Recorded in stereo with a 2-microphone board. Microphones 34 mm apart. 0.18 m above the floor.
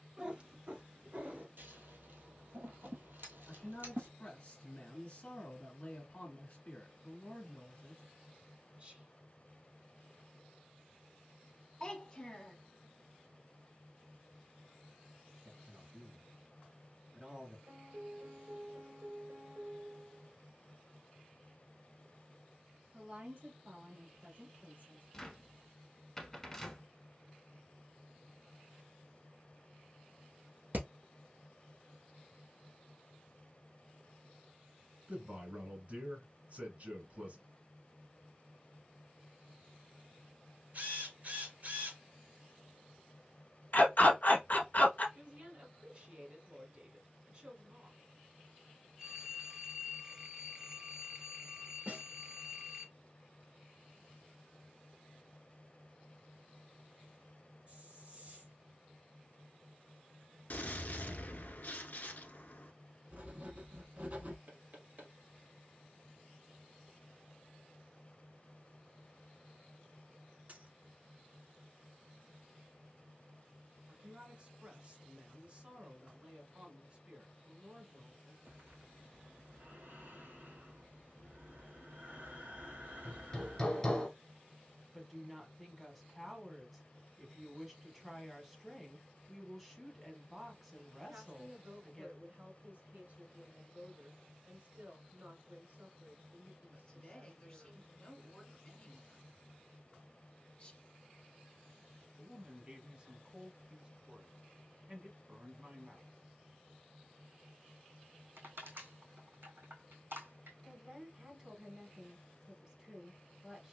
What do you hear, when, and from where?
0.2 s a cat meowing: 30° right (ahead or behind), 0.8 m; by 1.5 s 55° right (ahead or behind), 1.5 m
1.6 s scissors: 70° right (ahead or behind), 1.0 m
3.5 s a man speaking: 35° left (ahead or behind), 1.4 m
8.8 s whispering: 30° right (ahead or behind), 1.6 m
11.8 s a child speaking: 25° left (ahead or behind), 0.8 m
15.4 s a man speaking: 25° right (ahead or behind), 1.9 m
17.7 s a piano: 75° right (ahead or behind), 1.6 m
22.9 s a woman speaking: 50° right (ahead or behind), 1.8 m
25.1 s a cupboard door: 10° left (ahead or behind), 0.9 m
30.7 s hammering: 60° right (ahead or behind), 1.0 m
35.1 s a man speaking: 45° right (ahead or behind), 1.7 m
40.7 s a drill: 45° right (ahead or behind), 2.5 m
43.7 s a dog barking: 60° left (ahead or behind), 0.9 m
45.1 s a woman speaking: 30° right (ahead or behind), 1.6 m
49.0 s a phone ringing: 20° right (ahead or behind), 1.3 m
51.9 s a snare drum: 45° right (ahead or behind), 2.5 m
57.7 s a hiss: 40° right (ahead or behind), 1.9 m
60.5 s a gunshot: 55° left (ahead or behind), 0.7 m
63.1 s writing: 45° right (ahead or behind), 0.7 m
64.5 s knocking: 60° right (ahead or behind), 2 m
70.5 s a dropped coin: 50° right (ahead or behind), 1.1 m
73.9 s a man speaking: 35° right (ahead or behind), 1.2 m
78.5 s breathing: 65° right (ahead or behind), 1.2 m
83.0 s hammering: 20° left (ahead or behind), 1.3 m
84.9 s a woman speaking: 5° right (ahead or behind), 1.0 m
91.1 s a woman speaking: 50° right (ahead or behind), 1.9 m
96.7 s a woman speaking: 25° left (ahead or behind), 1.5 m
100.6 s whispering: 35° left (ahead or behind), 1.2 m
102.2 s a man speaking: 25° right (ahead or behind), 1.1 m
108.4 s crushing: 80° right, 2.5 m
110.6 s a woman speaking: 20° right (ahead or behind), 1.1 m